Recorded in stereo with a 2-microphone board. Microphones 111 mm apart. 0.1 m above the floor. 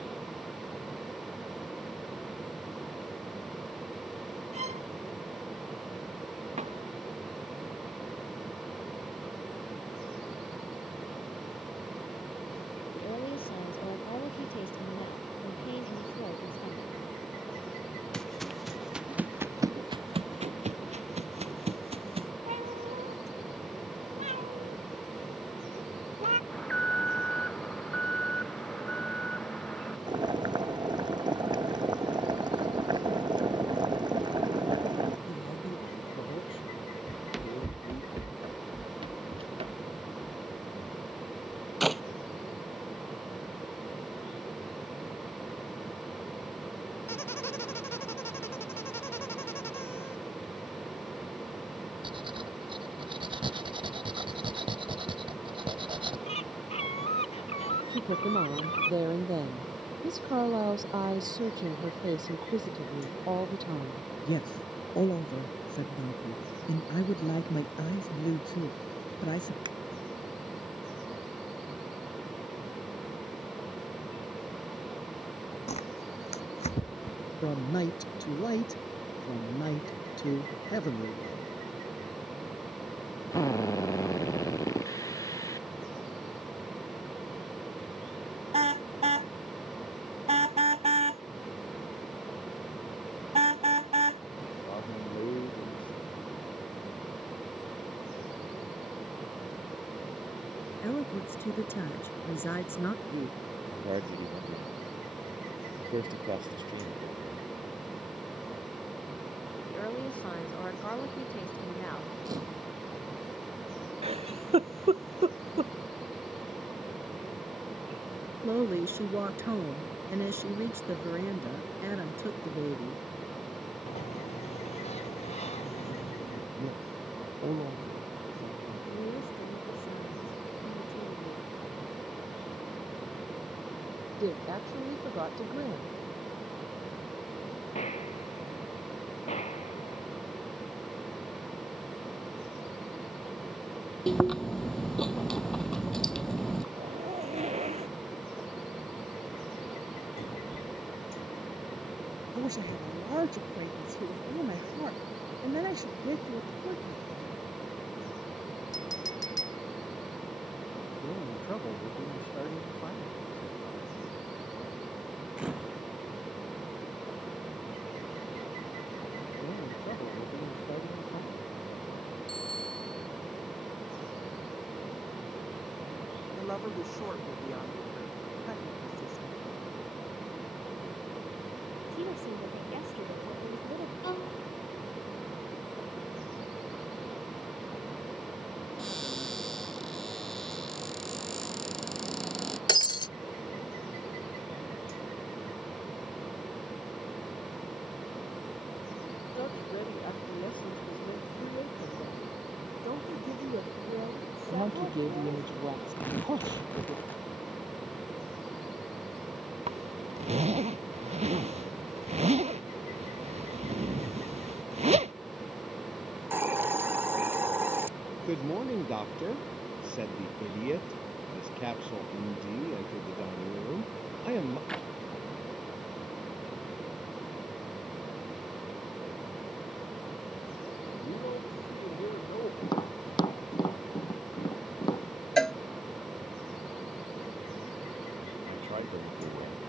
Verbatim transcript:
The earliest signs are an all-you taste in the mouth and pain in the throat and stomach. She put them on, there and then, Miss Carlyle's eyes searching her face inquisitively all the time. Yes, all over, said Margaret. And I would like my eyes blue too. But I suppose. From night to light, from night to heavenly light. Saw him laid in the Eloquence to the touch resides not youth. I hardly even met. The first to cross the stream for me. The earliest signs are a garlicky taste in the mouth. Slowly she walked home, and as she reached the veranda, Adam took the baby. Yes, all over, said Margaret. Maria studied the signs imitatively. Dick actually forgot to grin. I wish I had a large acquaintance who would own a harp, and then I should break through a chord with it. The only trouble will be in starting the fire, said Father Hayward. The only trouble will be in starting the fire, said Father Hayward. The lover was short with the onlooker, but he persisted. Peter seemed to think yesterday that there was little... Such ready acquiescence was meant to create them, Daddy. Don't they give you a thrill? The monkey gave the image a wax. Hush! Good morning, Doctor, said the idiot, as Capsule M D entered the dining room. I am... You don't see and hear no... I tried to look away.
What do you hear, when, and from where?
4.5 s a violin: 85° right
6.6 s a thud: 85° right
12.9 s a woman speaking: 55° left (ahead or behind)
18.1 s footsteps: 5° left (ahead or behind); by 22.3 s 60° right (ahead or behind)
22.5 s a cat meowing: 85° right
26.5 s an alarm: 10° left (ahead or behind)
30.1 s boiling: 40° right (ahead or behind)
35.3 s a man speaking: 55° left (ahead or behind)
37.1 s running footsteps: 10° left (ahead or behind); by 41.6 s 75° right (ahead or behind)
41.8 s a clap: centre (ahead or behind)
47.1 s a squeak: 20° left (ahead or behind)
52.0 s breathing: 45° right (ahead or behind)
56.3 s a bird: 65° left (ahead or behind)
57.9 s a woman speaking: 35° right (ahead or behind)
64.2 s a man speaking: 40° left (ahead or behind)
69.7 s a finger snap: 40° right (ahead or behind)
75.7 s tearing paper: 75° left (ahead or behind)
77.4 s a man speaking: 40° left (ahead or behind)
83.3 s a drill: 30° left (ahead or behind)
88.5 s a car horn: 70° right (ahead or behind)
94.7 s a man speaking: 50° left (ahead or behind)
100.8 s a woman speaking: 20° left (ahead or behind)
103.0 s a man speaking: 45° right (ahead or behind)
109.7 s a woman speaking: 10° left (ahead or behind)
112.2 s a camera shutter: 35° right (ahead or behind)
114.0 s a giggle: 65° right (ahead or behind)
118.4 s a woman speaking: 20° right (ahead or behind)
123.9 s a sliding door: 75° left (ahead or behind)
126.6 s a man speaking: 65° right (ahead or behind)
128.9 s a woman speaking: 55° left (ahead or behind)
134.2 s a woman speaking: 30° right (ahead or behind)
137.8 s a gunshot: 80° left
144.1 s chewing: 5° left (ahead or behind)
146.8 s a zipper: 75° right (ahead or behind)
150.2 s a cupboard door: 80° left
152.3 s a woman speaking: 35° right (ahead or behind)
158.7 s a clink: 30° left (ahead or behind)
161.0 s a man speaking: 15° left (ahead or behind)
165.4 s a camera shutter: 10° right (ahead or behind)
169.4 s a man speaking: 80° left
172.3 s a bicycle bell: 50° left (ahead or behind)
176.4 s a woman speaking: centre (ahead or behind)
181.9 s a woman speaking: 75° right (ahead or behind)
184.0 s a violin: 35° left (ahead or behind)
188.8 s a cupboard door: 5° left (ahead or behind)
192.7 s breaking glass: 45° left (ahead or behind)
199.3 s a woman speaking: 45° left (ahead or behind)
202.8 s a woman speaking: 75° right (ahead or behind)
204.5 s a woman speaking: 40° right (ahead or behind)
206.0 s tearing paper: 15° left (ahead or behind)
209.7 s a zipper: 70° right (ahead or behind)
216.2 s a hiss: 20° right (ahead or behind)
218.3 s a man speaking: 10° right (ahead or behind)
224.7 s a clap: 5° left (ahead or behind)
231.0 s a man speaking: 65° left (ahead or behind)
232.6 s tapping: 40° left (ahead or behind)
235.4 s a cowbell: 5° left (ahead or behind)
238.5 s a man speaking: 65° right (ahead or behind)